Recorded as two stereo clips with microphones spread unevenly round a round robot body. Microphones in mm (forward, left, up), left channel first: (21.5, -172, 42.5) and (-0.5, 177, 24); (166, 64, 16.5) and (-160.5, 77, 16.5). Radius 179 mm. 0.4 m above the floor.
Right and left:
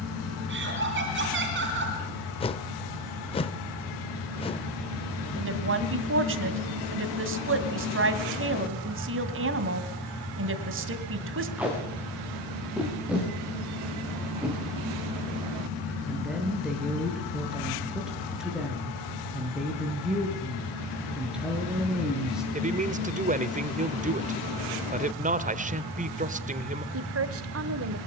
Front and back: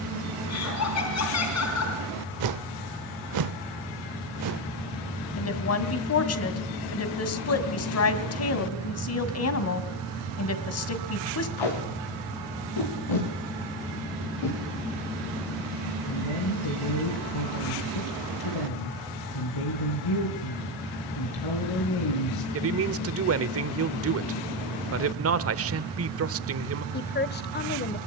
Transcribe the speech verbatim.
And if one be fortunate, and if the split bestride the tail of the concealed animal, and if the stick be twisted, and then the youth brought them to them, and bade them hear him, and tell their names. If he means to do anything, he'll do it. But if not, I shan't be thrusting him. He perched on the window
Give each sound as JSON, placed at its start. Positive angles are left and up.
{"t": 0.5, "sound": "laughter", "azimuth_deg": 35, "distance_m": 3.5}
{"t": 2.4, "sound": "a whoosh", "azimuth_deg": -160, "distance_m": 0.6}
{"t": 5.4, "sound": "a woman speaking", "azimuth_deg": 40, "distance_m": 2.5}
{"t": 11.6, "sound": "tape being pulled", "azimuth_deg": 5, "distance_m": 7.5}
{"t": 16.1, "sound": "a woman speaking", "azimuth_deg": 5, "distance_m": 6.0}
{"t": 22.5, "sound": "a man speaking", "azimuth_deg": 150, "distance_m": 1.2}
{"t": 26.9, "sound": "a woman speaking", "azimuth_deg": 50, "distance_m": 1.4}